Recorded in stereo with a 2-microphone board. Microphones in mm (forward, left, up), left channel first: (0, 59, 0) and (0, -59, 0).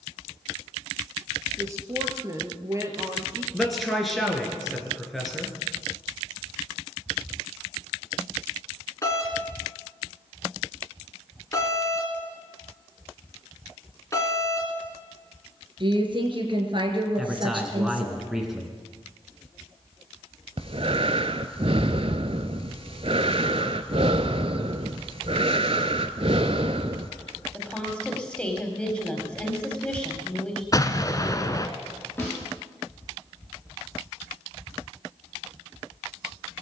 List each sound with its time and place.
1.6 s a woman speaking: 25° right (ahead or behind), 2.5 m
3.5 s a man speaking: centre (ahead or behind), 3 m
9.0 s a doorbell: 30° left (ahead or behind), 2.5 m
15.8 s a woman speaking: 45° right (ahead or behind), 2.5 m
17.2 s a man speaking: 5° right (ahead or behind), 2.5 m
20.6 s breathing: 55° right (ahead or behind), 0.6 m
27.5 s a woman speaking: 10° left (ahead or behind), 4 m
30.7 s an explosion: 30° left (ahead or behind), 0.9 m
32.2 s a snare drum: 20° left (ahead or behind), 8 m